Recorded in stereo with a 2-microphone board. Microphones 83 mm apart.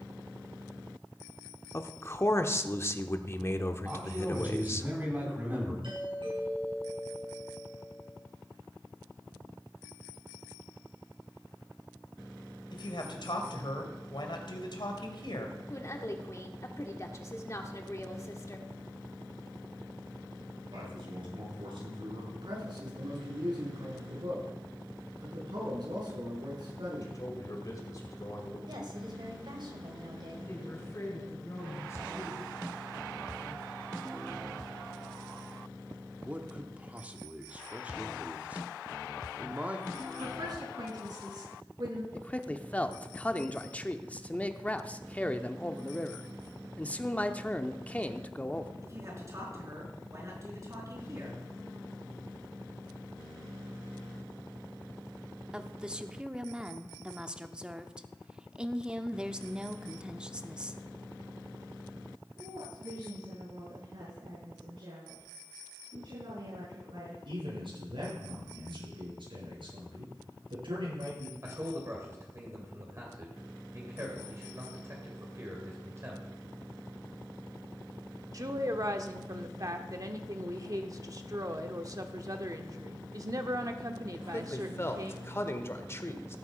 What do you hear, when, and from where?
1.7 s a man speaking: 30° left (ahead or behind), 0.9 m
3.9 s a man speaking: 25° right (ahead or behind), 4.5 m
5.8 s a doorbell: 75° right (ahead or behind), 6.5 m
12.7 s a man speaking: 65° left (ahead or behind), 2.5 m
15.7 s a woman speaking: 40° left (ahead or behind), 1.5 m
20.7 s a man speaking: 80° right, 6.5 m
22.3 s a man speaking: 60° right (ahead or behind), 5.5 m
27.0 s a man speaking: 50° left (ahead or behind), 1.8 m
28.7 s a woman speaking: 65° right (ahead or behind), 3 m
30.4 s a woman speaking: 30° left (ahead or behind), 5 m
36.2 s a man speaking: 15° right (ahead or behind), 1.2 m
40.2 s a woman speaking: 55° right (ahead or behind), 5 m
42.1 s a man speaking: 20° left (ahead or behind), 0.7 m
48.8 s a man speaking: 35° right (ahead or behind), 5.5 m
55.5 s a woman speaking: 10° right (ahead or behind), 0.7 m
62.4 s a woman speaking: 75° right (ahead or behind), 6 m
67.2 s a man speaking: 80° right, 8.5 m
71.4 s a man speaking: 30° right (ahead or behind), 2.5 m
78.3 s a woman speaking: 45° right (ahead or behind), 1.0 m
84.1 s a man speaking: 30° left (ahead or behind), 1.2 m